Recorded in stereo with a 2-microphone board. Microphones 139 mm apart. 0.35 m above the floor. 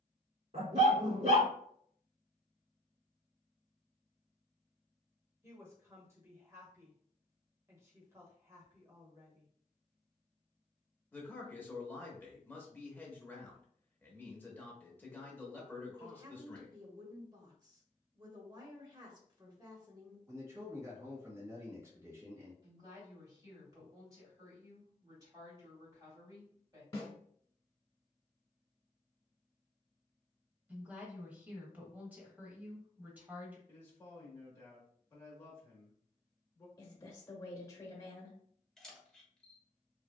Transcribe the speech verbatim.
He was come to be happy, and she felt happy already. The carcass or live bait must be hedged round, and means adopted to guide the leopard across the string. It happened to be a wooden box with a wire hasp for fastening. When the children got home from the nutting expedition and... I'm glad you are here, but won't it hurt you, retard your recovery, Becky? I'm glad you are here, but won't it hurt you, retard your... It is folly, no doubt, but I love him. But... Is this the way to treat a man?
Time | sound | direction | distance
0.5 | a dog barking | 60° right (ahead or behind) | 1.4 m
5.4 | a woman speaking | 20° right (ahead or behind) | 1.0 m
11.1 | a man speaking | 15° left (ahead or behind) | 0.8 m
16.0 | a woman speaking | 30° right (ahead or behind) | 0.9 m
20.3 | a man speaking | 20° right (ahead or behind) | 1.7 m
22.6 | a woman speaking | 30° right (ahead or behind) | 2.0 m
26.9 | a snare drum | 25° left (ahead or behind) | 1.8 m
30.7 | a woman speaking | 10° right (ahead or behind) | 1.3 m
33.7 | a man speaking | 20° left (ahead or behind) | 1.0 m
36.8 | a woman speaking | 30° left (ahead or behind) | 0.9 m
38.8 | a camera shutter | 5° left (ahead or behind) | 1.0 m